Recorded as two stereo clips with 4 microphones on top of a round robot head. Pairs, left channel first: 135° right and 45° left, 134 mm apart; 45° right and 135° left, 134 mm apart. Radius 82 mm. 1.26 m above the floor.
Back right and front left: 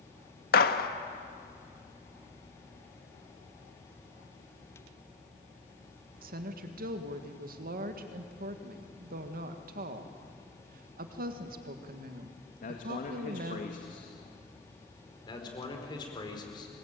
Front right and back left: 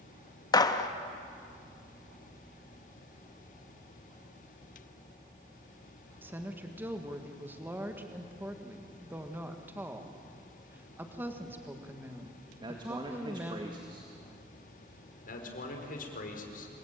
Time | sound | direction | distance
0.5 | a gunshot | 110° right | 1.2 m
6.2 | a woman speaking | 60° left | 1.7 m
12.6 | a man speaking | 165° right | 2 m
15.3 | a man speaking | 75° right | 4.5 m